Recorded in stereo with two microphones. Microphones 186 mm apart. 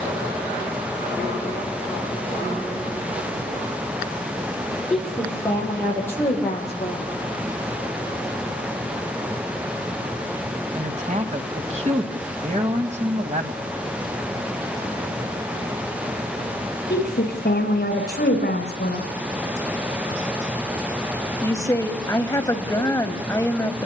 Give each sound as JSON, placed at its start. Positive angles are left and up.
{"t": 4.9, "sound": "a woman speaking", "side_deg": 5, "distance_m": 9.5}
{"t": 10.8, "sound": "a man speaking", "side_deg": -40, "distance_m": 1.7}
{"t": 16.9, "sound": "a woman speaking", "side_deg": 55, "distance_m": 2.5}
{"t": 21.4, "sound": "a woman speaking", "side_deg": 15, "distance_m": 1.4}